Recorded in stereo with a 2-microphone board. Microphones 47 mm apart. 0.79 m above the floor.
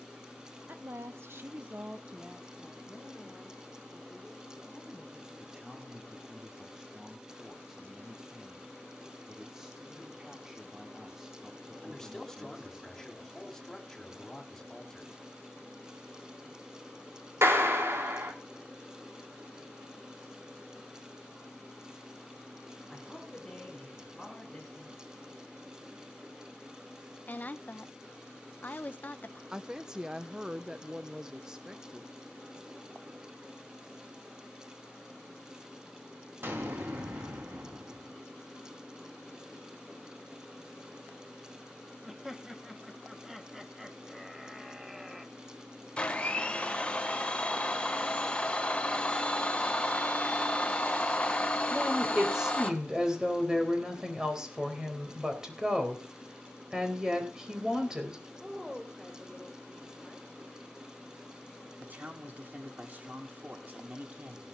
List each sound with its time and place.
0.7 s a woman speaking: 40° right (ahead or behind), 1.0 m; by 5.3 s 10° right (ahead or behind), 5.5 m
5.4 s a man speaking: 15° right (ahead or behind), 1.6 m
11.8 s a man speaking: 10° left (ahead or behind), 2.5 m
17.4 s a clap: 65° right (ahead or behind), 2.5 m
22.9 s a man speaking: centre (ahead or behind), 4.5 m
27.3 s a woman speaking: 35° left (ahead or behind), 0.7 m
29.5 s a woman speaking: 15° right (ahead or behind), 0.5 m
36.4 s an explosion: 55° right (ahead or behind), 3 m
42.0 s laughter: 10° right (ahead or behind), 1.3 m
46.0 s a blender: 25° left (ahead or behind), 1.5 m
51.7 s a woman speaking: 15° right (ahead or behind), 3.5 m
58.4 s a woman speaking: 10° right (ahead or behind), 3 m
61.8 s a man speaking: 40° right (ahead or behind), 2 m